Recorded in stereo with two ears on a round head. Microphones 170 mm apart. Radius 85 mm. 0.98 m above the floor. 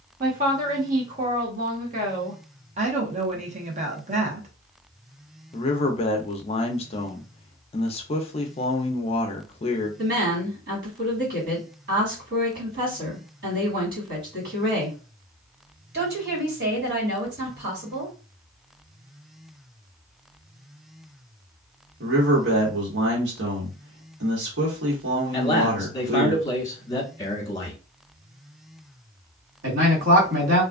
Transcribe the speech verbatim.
My father and he quarreled long ago. I don't know anything about that. The riverbed was limestone, and the swiftly flowing water clear. The man at the foot of the gibbet asked for a confessor, and they went to fetch the curé. Don't you hear me say that I know it's not possible? The riverbed was limestone, and the swiftly flowing At water last, they clear. Found a place that Eric liked. At nine o'clock, madame.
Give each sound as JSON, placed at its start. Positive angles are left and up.
{"t": 0.2, "sound": "a woman speaking", "side_deg": -45, "distance_m": 1.1}
{"t": 2.8, "sound": "a woman speaking", "side_deg": -40, "distance_m": 0.8}
{"t": 5.5, "sound": "a man speaking", "side_deg": 30, "distance_m": 0.5}
{"t": 10.0, "sound": "a woman speaking", "side_deg": -55, "distance_m": 1.7}
{"t": 15.9, "sound": "a woman speaking", "side_deg": -60, "distance_m": 1.7}
{"t": 22.0, "sound": "a man speaking", "side_deg": -65, "distance_m": 1.4}
{"t": 25.3, "sound": "a man speaking", "side_deg": 20, "distance_m": 1.1}
{"t": 29.6, "sound": "a man speaking", "side_deg": -70, "distance_m": 1.6}